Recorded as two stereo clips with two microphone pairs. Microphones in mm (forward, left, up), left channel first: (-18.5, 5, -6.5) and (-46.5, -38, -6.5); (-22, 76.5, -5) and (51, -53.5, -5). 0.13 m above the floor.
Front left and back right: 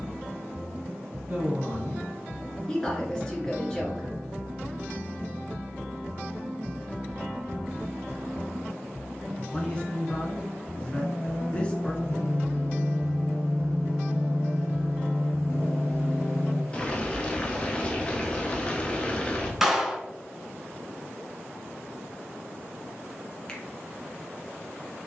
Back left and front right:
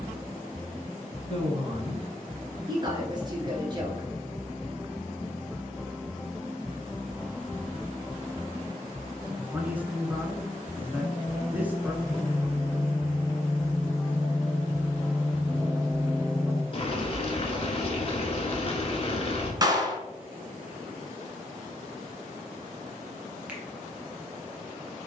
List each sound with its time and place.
1.2 s a woman speaking: 95° right, 2 m
2.7 s a woman speaking: 15° right, 1.7 m
9.3 s a man speaking: 10° left, 1.2 m
10.9 s singing: 35° left, 0.9 m
16.7 s boiling: 115° left, 1.1 m
19.6 s a clap: 50° right, 0.9 m
23.5 s a finger snap: 10° left, 1.4 m